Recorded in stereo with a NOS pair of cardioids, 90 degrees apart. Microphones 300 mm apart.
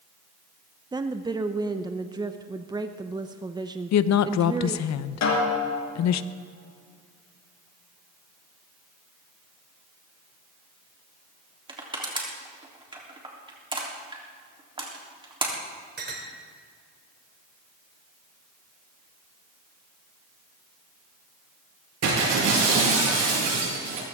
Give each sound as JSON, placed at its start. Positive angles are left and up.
{"t": 0.9, "sound": "a woman speaking", "azimuth_deg": -15, "distance_m": 0.7}
{"t": 3.9, "sound": "a woman speaking", "azimuth_deg": 65, "distance_m": 0.8}
{"t": 5.2, "sound": "a snare drum", "azimuth_deg": 65, "distance_m": 4.0}
{"t": 11.7, "sound": "crushing", "azimuth_deg": -15, "distance_m": 3.5}
{"t": 16.0, "sound": "a clink", "azimuth_deg": -35, "distance_m": 3.0}
{"t": 22.0, "sound": "breaking glass", "azimuth_deg": -60, "distance_m": 7.0}